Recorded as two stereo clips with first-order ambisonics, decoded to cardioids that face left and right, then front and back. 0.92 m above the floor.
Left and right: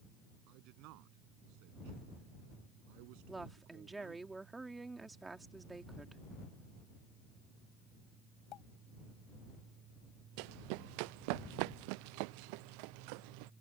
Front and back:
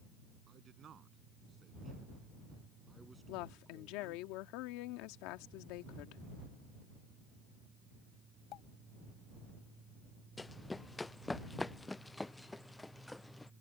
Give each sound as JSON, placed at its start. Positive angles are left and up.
{"t": 0.5, "sound": "a man speaking", "azimuth_deg": -120}
{"t": 3.3, "sound": "a woman speaking", "azimuth_deg": -10}
{"t": 8.5, "sound": "a pop", "azimuth_deg": 45}
{"t": 10.4, "sound": "running footsteps", "azimuth_deg": -85}